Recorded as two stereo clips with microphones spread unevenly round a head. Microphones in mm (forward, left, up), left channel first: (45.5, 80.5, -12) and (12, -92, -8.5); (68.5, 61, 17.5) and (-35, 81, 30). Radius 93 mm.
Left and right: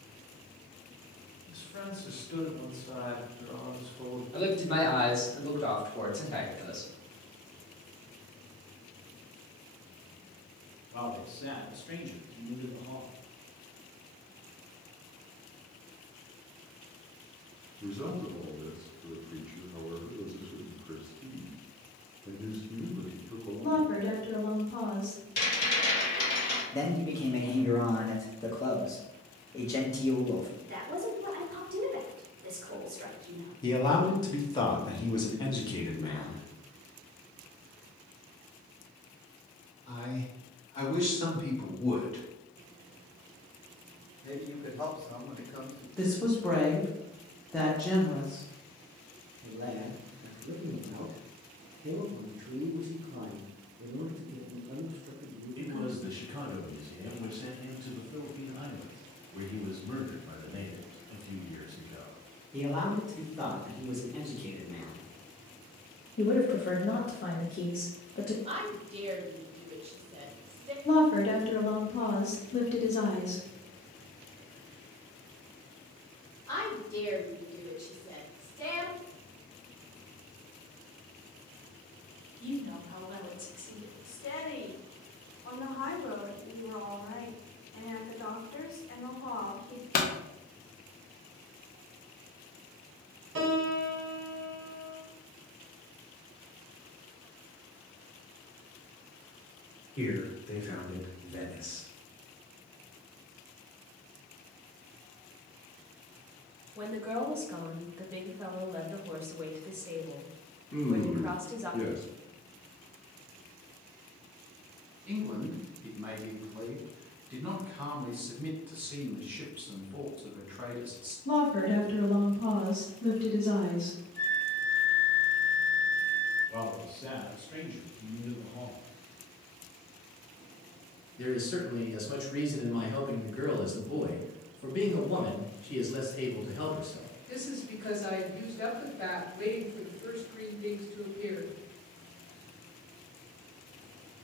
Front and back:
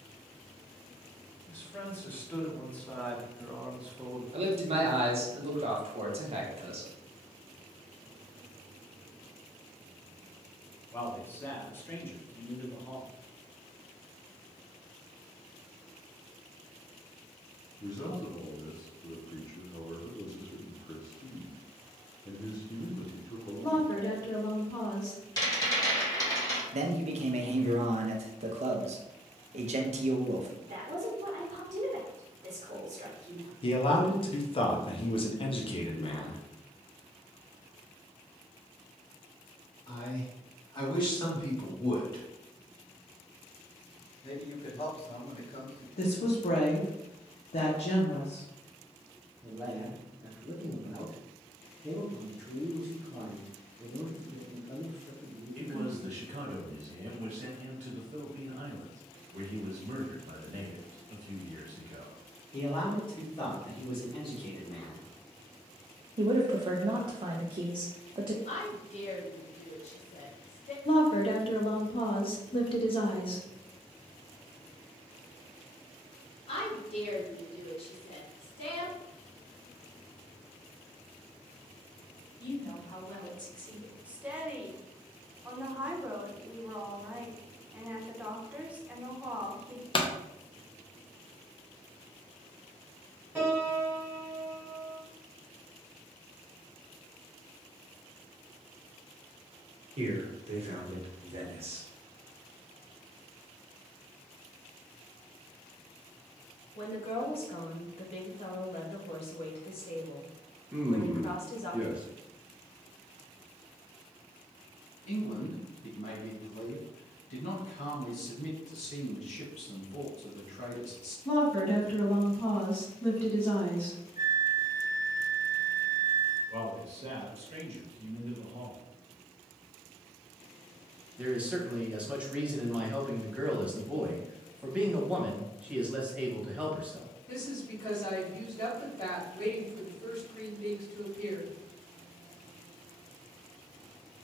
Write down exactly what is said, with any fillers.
His friends just stood at one side, their arms folded. I lifted my eyes and looked off towards Agathos. While they sat, a stranger came into the hall. The result of all this for the preacher, however, was his written prestige, and his humility took over. Lawford, after a long pause. Then he became a hanger-on at the clubs, a genteel wolf. That wasn't what I popped in about, this cold strike, you know. He allowed it to be thought that he was an educated man. I, I wish some people would. Maybe you could help some when it comes to... This was brave, that generous. The lad, after looking about, came upon the tree which he climbed in order to get an unobstructed view. It was the Chicago Museum which sent him to the Philippine Islands, where he was murdered by the natives a few years ago. He allowed it to be thought that he was an educated man. He would have preferred not to find the keys, but to... I dare you to do what she said. Lawford, after a long pause, lifted his eyes. I dare you to do what she said. Stand. You know how well it succeeded. Steady. On the high road, we were all right. And at the doctor's and the hall, he... Here they founded Venice. When the girl was gone, the big fellow led the horse away to the stable. Mm. When he crossed his arm. Yes. England, it may be believed, did not calmly submit to seeing the ships and forts of the traders. Lawford, after a long pause, lifted his eyes. While they sat, a stranger came into the hall. There is certainly as much reason in my helping the girl as the boy. For being a woman, she is less able to help herself. This is because I have used up the fat waiting for the first green leaves to appear.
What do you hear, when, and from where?
1.5 s a man speaking: 55° left, 1.6 m; by 4.2 s 140° right, 0.6 m
4.3 s a man speaking: 145° left, 0.9 m
10.9 s a man speaking: 55° left, 0.9 m
17.8 s a man speaking: 20° right, 0.6 m
23.6 s a woman speaking: 45° left, 1.6 m
25.4 s a rattle: 40° left, 2.0 m
26.7 s a man speaking: 155° left, 0.6 m
30.6 s a woman speaking: 150° right, 0.8 m
33.6 s a man speaking: 15° left, 0.6 m
39.9 s a man speaking: 25° left, 1.8 m
44.2 s a man speaking: 10° left, 1.1 m
46.0 s a woman speaking: 5° right, 0.6 m
49.4 s a man speaking: 105° right, 0.5 m
55.5 s a man speaking: 170° right, 1.0 m
62.5 s a man speaking: 10° right, 0.9 m
66.2 s a woman speaking: 125° left, 0.5 m
68.5 s a woman speaking: 45° right, 0.7 m
70.8 s a woman speaking: 25° left, 1.0 m
76.5 s a woman speaking: 5° left, 1.4 m
82.4 s a woman speaking: 35° left, 1.7 m
84.0 s a woman speaking: 90° left, 1.0 m
89.9 s a pop: 35° left, 0.5 m
93.3 s a piano: 115° right, 0.9 m
100.0 s a man speaking: 140° left, 1.1 m
106.8 s a woman speaking: 25° right, 0.8 m
110.7 s a man speaking: 90° left, 1.1 m
115.0 s a man speaking: 20° right, 1.2 m
121.2 s a woman speaking: 55° left, 1.5 m
124.2 s a flute: 115° left, 1.1 m
126.5 s a man speaking: 160° left, 1.0 m
131.2 s a man speaking: 90° left, 1.1 m
137.3 s a woman speaking: 40° left, 1.9 m